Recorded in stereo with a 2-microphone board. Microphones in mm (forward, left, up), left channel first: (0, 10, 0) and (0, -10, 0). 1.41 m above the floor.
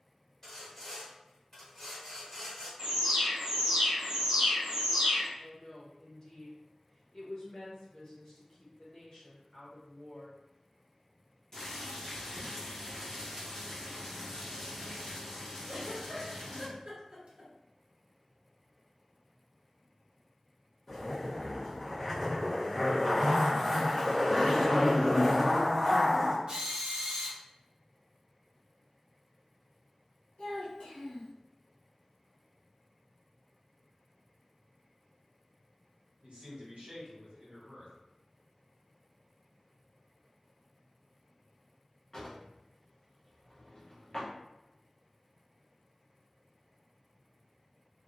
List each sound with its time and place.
0.4 s sawing: 25° left (ahead or behind), 1.3 m
2.8 s an alarm: 50° right (ahead or behind), 1.4 m
5.4 s a woman speaking: 35° left (ahead or behind), 1.1 m
11.5 s boiling: 25° left (ahead or behind), 1.1 m
15.7 s a giggle: 60° right (ahead or behind), 0.8 m
20.9 s a zipper: 20° left (ahead or behind), 0.9 m
26.5 s a drill: 55° right (ahead or behind), 0.9 m
30.4 s a child speaking: 70° left (ahead or behind), 1.3 m
36.2 s a man speaking: 70° right (ahead or behind), 1.0 m
42.1 s a drawer: 30° left (ahead or behind), 0.6 m